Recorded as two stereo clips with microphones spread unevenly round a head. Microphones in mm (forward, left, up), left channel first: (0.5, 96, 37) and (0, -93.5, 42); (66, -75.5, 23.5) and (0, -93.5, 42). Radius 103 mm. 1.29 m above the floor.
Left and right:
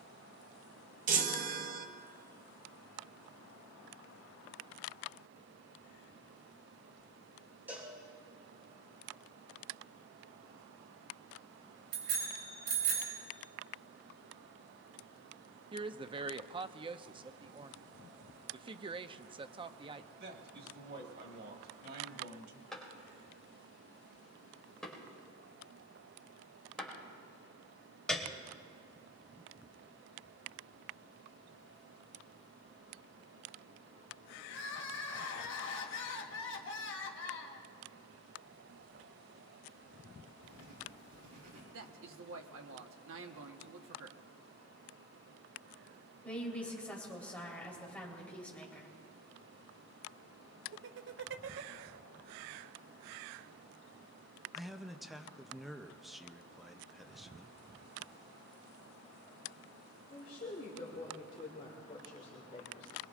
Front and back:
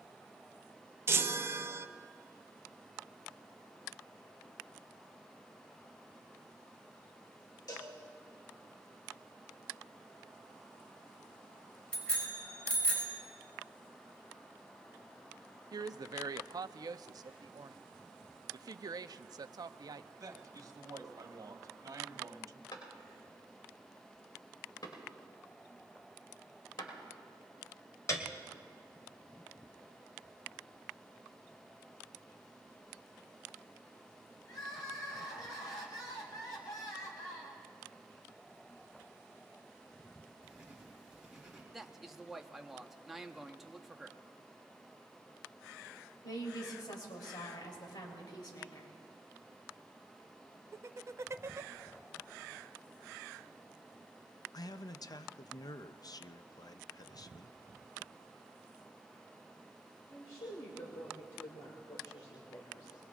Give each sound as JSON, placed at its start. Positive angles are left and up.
{"t": 1.1, "sound": "a chime", "azimuth_deg": -135, "distance_m": 0.7}
{"t": 7.7, "sound": "a cowbell", "azimuth_deg": -10, "distance_m": 4.0}
{"t": 11.9, "sound": "a bicycle bell", "azimuth_deg": -55, "distance_m": 5.5}
{"t": 15.7, "sound": "a woman speaking", "azimuth_deg": -145, "distance_m": 0.6}
{"t": 20.2, "sound": "a man speaking", "azimuth_deg": -130, "distance_m": 1.7}
{"t": 22.7, "sound": "a clap", "azimuth_deg": 5, "distance_m": 4.5}
{"t": 28.1, "sound": "a piano", "azimuth_deg": 5, "distance_m": 1.1}
{"t": 34.5, "sound": "crying", "azimuth_deg": 65, "distance_m": 1.3}
{"t": 40.4, "sound": "writing", "azimuth_deg": -85, "distance_m": 4.5}
{"t": 41.7, "sound": "a man speaking", "azimuth_deg": -75, "distance_m": 1.2}
{"t": 46.2, "sound": "a woman speaking", "azimuth_deg": 5, "distance_m": 3.5}
{"t": 50.7, "sound": "laughter", "azimuth_deg": -110, "distance_m": 0.8}
{"t": 54.5, "sound": "a man speaking", "azimuth_deg": 0, "distance_m": 0.5}
{"t": 60.1, "sound": "a woman speaking", "azimuth_deg": 35, "distance_m": 2.0}